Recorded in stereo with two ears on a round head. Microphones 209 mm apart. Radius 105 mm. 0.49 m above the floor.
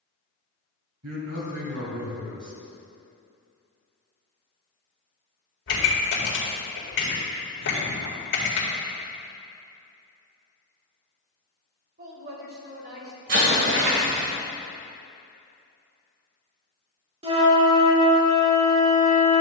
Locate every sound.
1.0 s a man speaking: 70° right (ahead or behind), 2.5 m
5.7 s a pop: 55° left (ahead or behind), 2 m
12.0 s a woman speaking: 45° right (ahead or behind), 1.9 m
13.3 s an explosion: 50° right (ahead or behind), 2.5 m
17.2 s a flute: 25° right (ahead or behind), 1.7 m